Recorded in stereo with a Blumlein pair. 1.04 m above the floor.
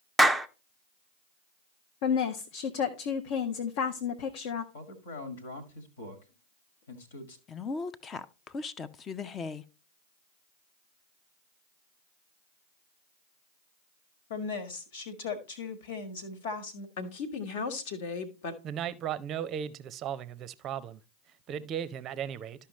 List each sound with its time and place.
0.2 s a clap: straight ahead, 0.5 m
2.0 s a woman speaking: 50° left, 0.8 m
4.7 s a man speaking: 60° left, 1.8 m
7.5 s a woman speaking: 20° left, 0.6 m
14.3 s a woman speaking: 55° left, 1.7 m
17.0 s a woman speaking: 50° left, 1.4 m
18.6 s a man speaking: 30° right, 0.6 m